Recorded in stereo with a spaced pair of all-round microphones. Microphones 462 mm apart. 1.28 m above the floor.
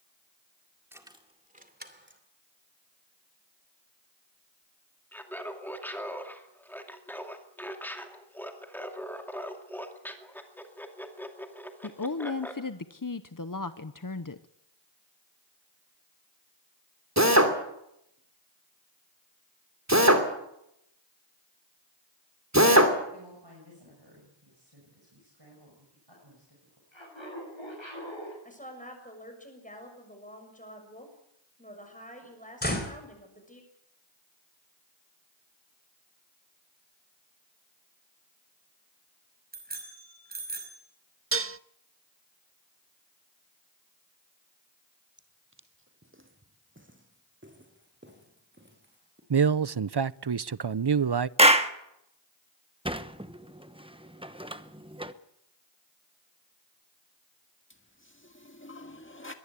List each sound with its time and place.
0.9 s keys jangling: 5° right (ahead or behind), 1.9 m; by 2.2 s 25° right (ahead or behind), 2.5 m
5.1 s laughter: 5° left (ahead or behind), 2.5 m
11.8 s a woman speaking: 45° left (ahead or behind), 0.8 m
17.2 s a drill: 35° right (ahead or behind), 3 m
23.1 s a woman speaking: 60° right (ahead or behind), 6.5 m
26.9 s laughter: 80° left, 7.5 m
28.4 s a woman speaking: 15° left (ahead or behind), 6.5 m
32.6 s a door slam: 20° left (ahead or behind), 5 m
39.5 s a bicycle bell: 20° right (ahead or behind), 5.5 m
41.3 s dishes clattering: 30° right (ahead or behind), 0.6 m
45.2 s footsteps: 25° right (ahead or behind), 1.4 m; by 49.2 s 20° right (ahead or behind), 6.5 m
49.3 s a man speaking: 60° right (ahead or behind), 0.6 m
51.4 s a clap: 15° right (ahead or behind), 1.4 m
52.9 s a sliding door: 10° right (ahead or behind), 0.9 m
57.7 s a toilet flushing: 25° left (ahead or behind), 1.7 m